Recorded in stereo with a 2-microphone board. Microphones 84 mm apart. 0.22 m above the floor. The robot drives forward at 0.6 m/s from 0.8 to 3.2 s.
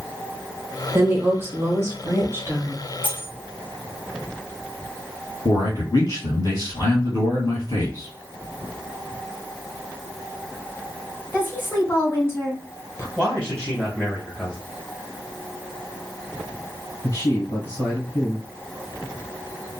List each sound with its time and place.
0.9 s a woman speaking: 30° right (ahead or behind), 1.4 m; by 2.8 s 25° right (ahead or behind), 1.6 m
3.0 s cutlery clinking: 25° left (ahead or behind), 1.4 m
5.5 s a man speaking: 50° left (ahead or behind), 2 m
11.3 s a woman speaking: 25° left (ahead or behind), 1.7 m
13.2 s a man speaking: 10° left (ahead or behind), 1.7 m
17.0 s a man speaking: 30° left (ahead or behind), 1.7 m